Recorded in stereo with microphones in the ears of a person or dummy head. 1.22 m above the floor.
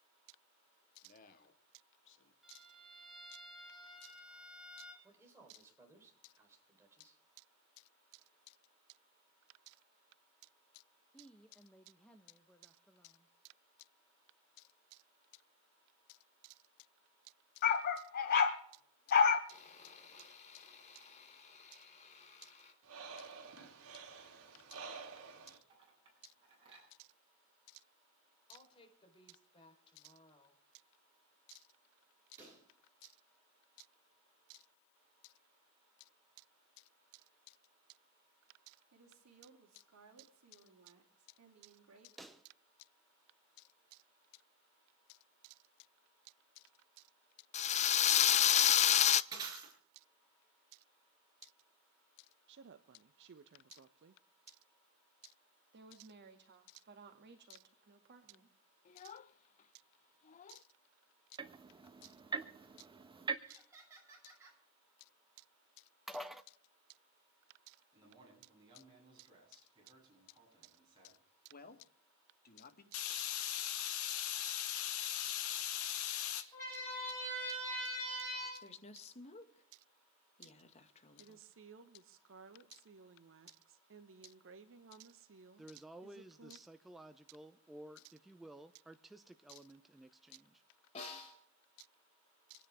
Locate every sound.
1.0 s a man speaking: 45° left (ahead or behind), 2 m; by 2.3 s 80° left, 1.9 m
2.4 s a violin: 5° left (ahead or behind), 4.5 m
5.0 s a man speaking: 10° right (ahead or behind), 4 m
11.1 s a woman speaking: 10° left (ahead or behind), 1.0 m
17.6 s a dog barking: 40° left (ahead or behind), 1.6 m
19.5 s sawing: 45° left (ahead or behind), 3.5 m
22.8 s breathing: 65° right (ahead or behind), 3.5 m
25.7 s a clink: 20° right (ahead or behind), 8.5 m
28.5 s a woman speaking: 35° left (ahead or behind), 4 m
32.4 s a pop: 5° right (ahead or behind), 10 m
38.9 s a woman speaking: 80° right, 3 m
42.2 s a pop: 10° right (ahead or behind), 0.7 m
47.5 s a drill: 35° left (ahead or behind), 0.6 m
49.3 s breaking glass: 15° right (ahead or behind), 5.5 m
52.5 s a woman speaking: 50° right (ahead or behind), 0.8 m
55.7 s a woman speaking: 65° right (ahead or behind), 2 m
58.9 s a child speaking: 45° left (ahead or behind), 0.5 m
61.4 s ticking: 35° right (ahead or behind), 0.9 m
63.5 s laughter: 10° right (ahead or behind), 9 m
66.1 s dishes clattering: 5° left (ahead or behind), 0.8 m
67.9 s a man speaking: 15° right (ahead or behind), 8.5 m
71.5 s a man speaking: 40° left (ahead or behind), 2 m
72.9 s frying: 65° left (ahead or behind), 1.5 m
76.5 s a siren: 20° left (ahead or behind), 9 m; by 78.5 s 10° left (ahead or behind), 10 m
78.6 s a woman speaking: 40° left (ahead or behind), 2.0 m
81.2 s a woman speaking: 65° right (ahead or behind), 1.3 m
85.6 s a man speaking: 10° right (ahead or behind), 0.5 m
91.0 s a snare drum: 40° left (ahead or behind), 5.5 m